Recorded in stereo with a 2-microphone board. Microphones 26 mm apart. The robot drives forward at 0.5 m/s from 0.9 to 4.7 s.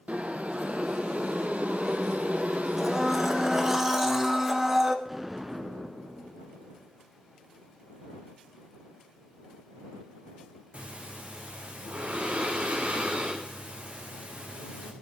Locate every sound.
0.1 s boiling: 65° right (ahead or behind), 1.3 m; by 3.8 s 50° right (ahead or behind), 1.5 m
2.8 s a blender: 15° right (ahead or behind), 1.4 m; by 5.0 s 20° right (ahead or behind), 1.0 m
5.0 s an explosion: 10° right (ahead or behind), 0.9 m
10.7 s breathing: 60° right (ahead or behind), 1.8 m